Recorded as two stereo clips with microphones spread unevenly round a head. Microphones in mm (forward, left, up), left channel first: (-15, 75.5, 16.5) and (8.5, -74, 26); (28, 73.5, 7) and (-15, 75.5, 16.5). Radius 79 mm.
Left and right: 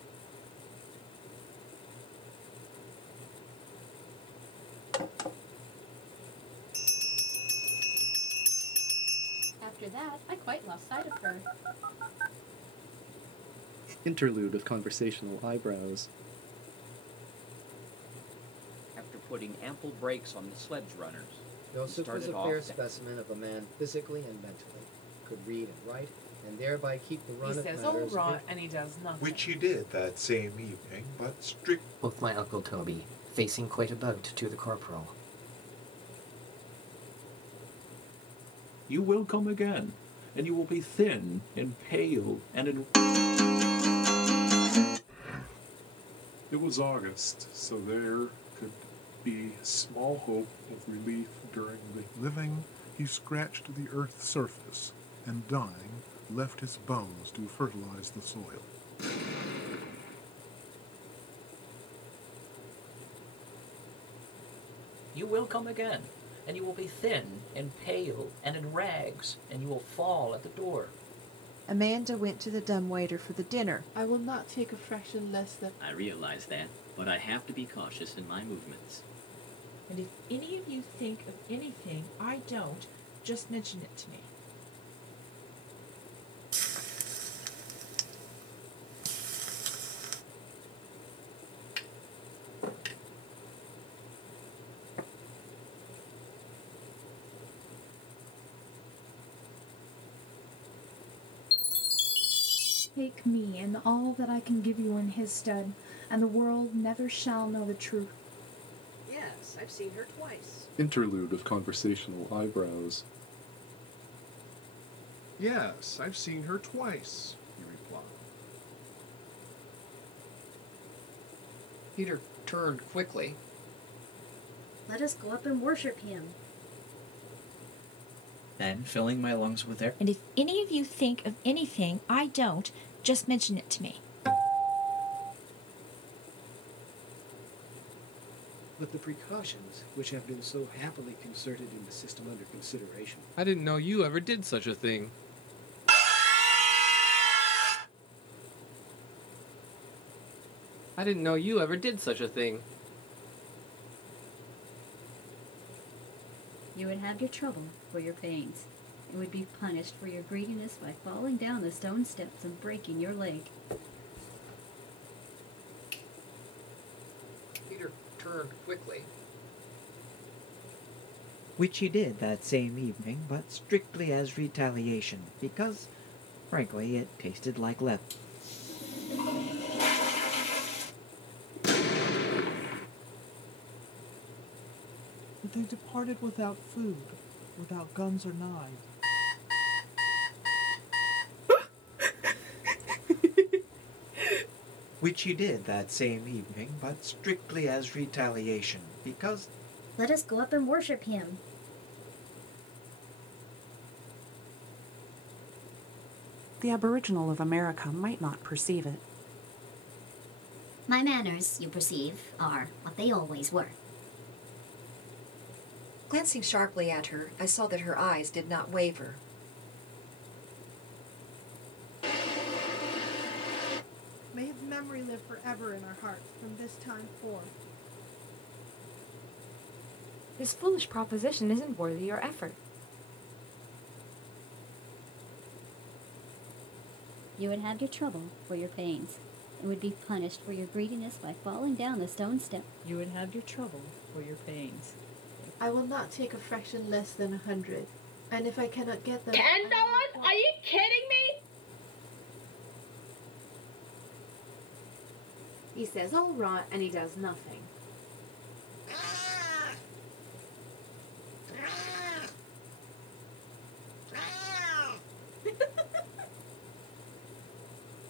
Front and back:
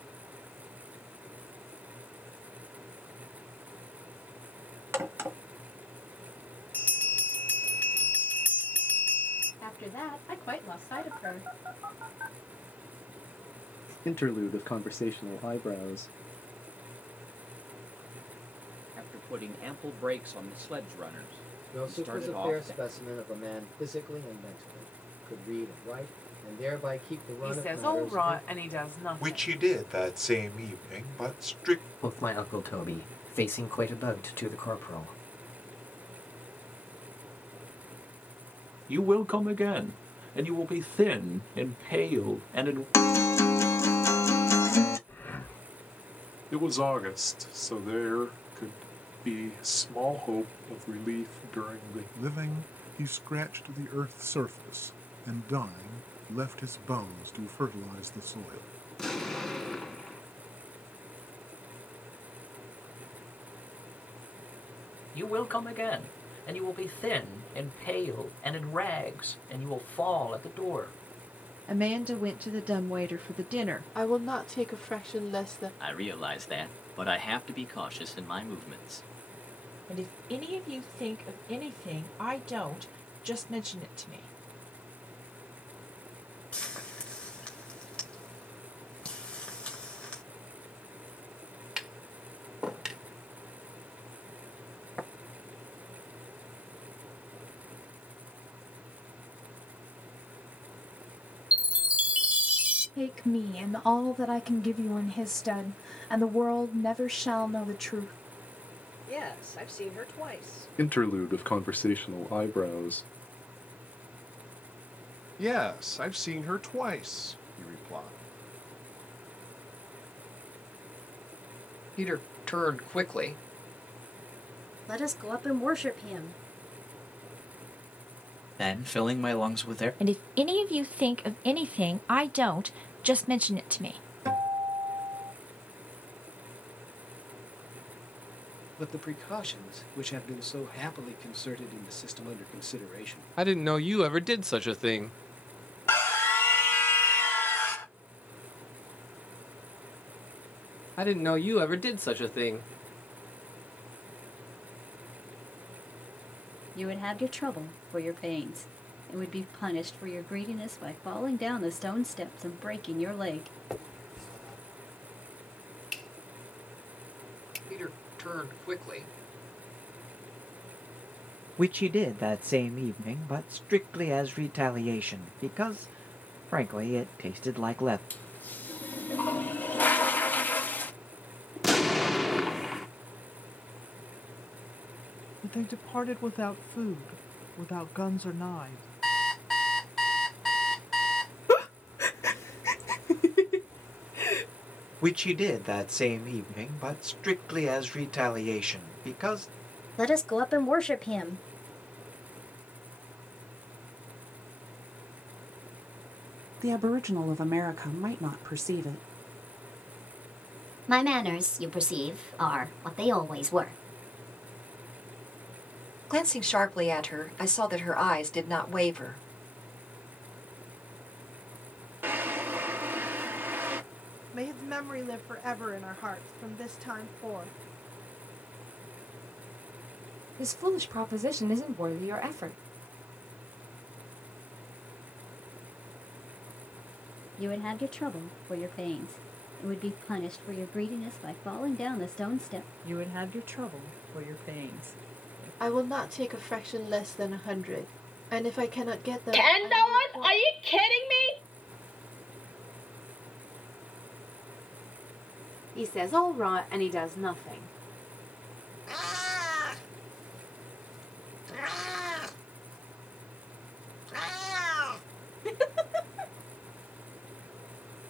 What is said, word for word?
After that, I quite lost sight of her. Interlude of conversational eyebrows. After putting ample brakes on the sledge runners, Joseph was a fair specimen of a man physically and mentally, could read and write, and thereby keep the run of matters. He says all right, and he does nothing. Which he did that same evening, but strict. With my Uncle Toby, facing quite about to the corporal. You will come again, and you will be thin and pale and in... It was August, so there could be small hope of relief during the... Living, he scratched the earth's surface, and dying, left his bones to fertilize the soil. You will come again, and you will be thin and pale and in rags, and you will fall at the door. Amanda went to the dumbwaiter for the dinner. I will not take a fraction less than... I realize that, but I have to be cautious in my movements. And if any of you think of anything I don't, just mention it to me. Take me and all that I can give you in his stead, and the world never shall know the truth. Yes, I've seen her twice. Interlude of conversational eyebrows. Yes, I've seen her twice, he replied. Peter turned quickly. Let us go up and worship him. Then, filling my lungs with air. And if any of you think of anything I don't, just mention it to me. But the precautions, which have been so happily concerted in the system under consideration. I didn't know you ever did such a thing. I didn't know you ever did such a thing. You would have your trouble for your pains. It would be punished for your greediness by falling down the stone steps and breaking your leg. Peter turned quickly. Which he did that same evening, but strictly as retaliation, because, frankly, it tasted like leather. But they departed without food, without guns or knives. Which he did that same evening, but strictly as retaliation, because... Let us go up and worship him. The Aboriginal of America might not perceive it. My manners, you perceive, are what they always were. Glancing sharply at her, I saw that her eyes did not waver. May his memory live forever in our hearts from this time forth. This foolish proposition isn't worthy your effort. You would have your trouble for your pains. It would be punished for your greediness by falling down the stone step. You would have your trouble for your pains. I will not take a fraction less than a hundred. And if I cannot get them... Ten dollars? Are you kidding me? He says all right, and he does nothing.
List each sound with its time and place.
4.9 s a crack: 155° left, 1.2 m
6.7 s a bell: 40° left, 2.0 m
9.6 s a woman speaking: 20° right, 1.2 m
11.0 s a phone buzzing: 110° right, 0.6 m
14.1 s a man speaking: 45° right, 0.7 m
19.0 s a man speaking: 165° left, 0.8 m
21.7 s a man speaking: 90° right, 0.8 m
27.4 s a woman speaking: 45° left, 1.8 m
29.2 s a man speaking: 95° left, 2.5 m
32.0 s a man speaking: 15° right, 1.1 m
38.9 s a man speaking: 125° left, 1.5 m
42.9 s a guitar: 15° left, 0.8 m
45.1 s breathing: 10° left, 0.6 m
46.5 s a man speaking: 85° left, 1.9 m
52.1 s a man speaking: 170° left, 0.5 m
58.9 s an explosion: 80° left, 1.9 m
65.1 s a man speaking: 45° left, 2.5 m
71.7 s a woman speaking: 135° right, 0.6 m
74.0 s a woman speaking: 70° left, 1.9 m
75.8 s a man speaking: 80° left, 1.8 m
79.9 s a woman speaking: 105° left, 1.4 m
86.5 s frying: 60° right, 1.0 m
91.8 s tapping: 100° left, 1.6 m
95.0 s tapping: 65° left, 1.8 m
101.5 s a chime: 120° left, 0.9 m
103.0 s a woman speaking: 80° left, 1.8 m
109.1 s a man speaking: 65° left, 2 m
110.8 s a man speaking: 45° left, 1.4 m
115.4 s a man speaking: 95° left, 0.8 m
122.0 s a man speaking: 60° left, 1.3 m
124.9 s a woman speaking: 95° left, 2.5 m
128.6 s a man speaking: 80° left, 1.5 m
130.0 s a woman speaking: 120° left, 0.8 m
134.2 s a guitar: 165° right, 1.1 m
138.8 s a man speaking: 70° left, 1.6 m
143.4 s a man speaking: 95° left, 0.6 m
145.9 s a scream: 30° right, 1.1 m
151.0 s a man speaking: 25° left, 1.1 m
156.8 s a woman speaking: 80° left, 1.8 m
163.7 s a finger snap: 85° left, 2 m
167.7 s a man speaking: 100° left, 2.5 m
171.6 s a man speaking: 120° left, 0.6 m
178.1 s a toilet flushing: 45° left, 0.9 m
181.6 s an explosion: 100° left, 0.8 m
185.4 s a woman speaking: 50° left, 0.7 m
189.0 s an alarm clock: 85° left, 1.8 m
191.5 s a giggle: 5° right, 0.8 m
195.0 s a man speaking: 105° left, 1.6 m
200.0 s a woman speaking: 70° left, 1.4 m
206.6 s a woman speaking: 155° right, 0.7 m
210.9 s a woman speaking: 110° left, 1.8 m
216.1 s a woman speaking: 65° left, 2 m
222.0 s a drawer: 155° left, 0.8 m
224.3 s a woman speaking: 100° left, 0.9 m
230.4 s a woman speaking: straight behind, 1.0 m
237.4 s a woman speaking: 50° right, 0.6 m
242.8 s a woman speaking: 140° left, 1.1 m
245.6 s a woman speaking: 100° left, 1.7 m
249.3 s a shout: 80° left, 2 m
255.8 s a woman speaking: 65° left, 2 m
258.9 s a cat meowing: 115° left, 0.9 m
265.4 s a giggle: 80° left, 1.0 m